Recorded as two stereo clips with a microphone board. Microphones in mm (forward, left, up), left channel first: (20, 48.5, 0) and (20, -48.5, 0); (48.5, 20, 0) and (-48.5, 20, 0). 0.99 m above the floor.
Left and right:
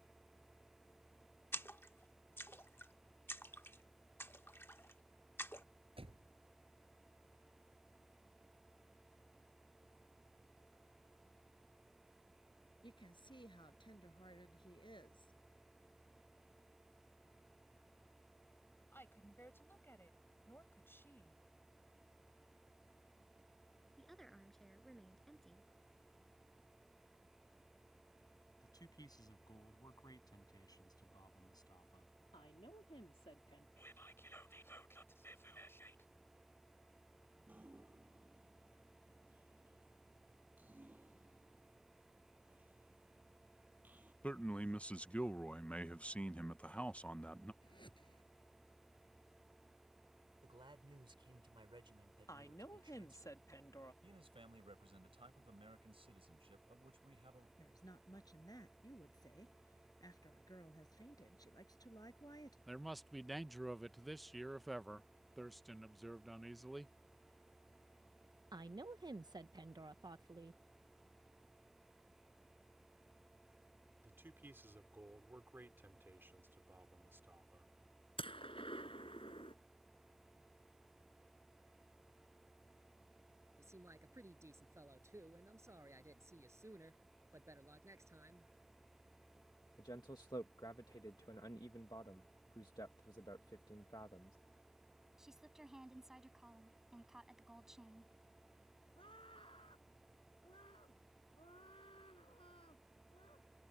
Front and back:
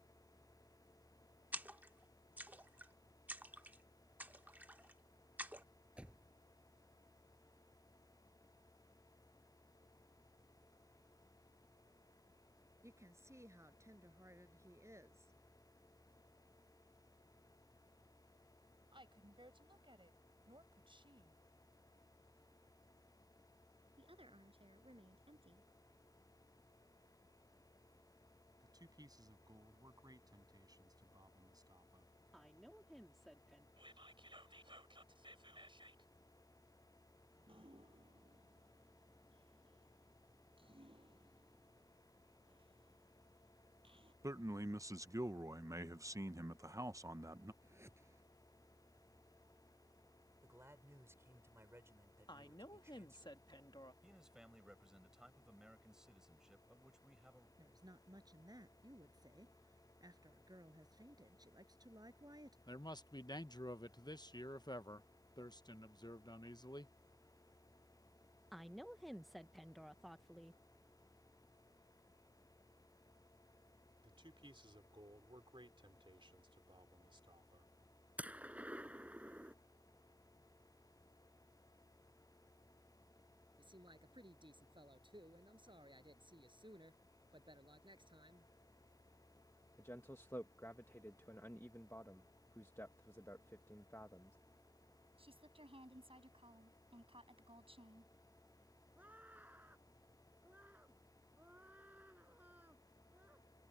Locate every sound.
1.5 s a splash: 130° left
6.0 s a door slam: 100° right
12.8 s a woman speaking: 120° left
18.9 s a woman speaking: 155° left
24.0 s a woman speaking: 175° left
28.6 s a man speaking: 135° left
32.3 s a woman speaking: 90° left
33.8 s whispering: 155° left
37.3 s dripping: 165° right
44.2 s a man speaking: 155° left
47.6 s a whoosh: 120° left
50.4 s a man speaking: 120° right
52.3 s a woman speaking: 35° left
54.0 s a man speaking: 95° right
57.6 s a woman speaking: 135° left
62.7 s a man speaking: straight ahead
68.5 s a woman speaking: 90° right
74.0 s a man speaking: 155° right
78.2 s a gunshot: 105° left
83.6 s a man speaking: 150° right
89.8 s a man speaking: 55° left
95.2 s a woman speaking: 175° right
99.0 s a scream: 110° left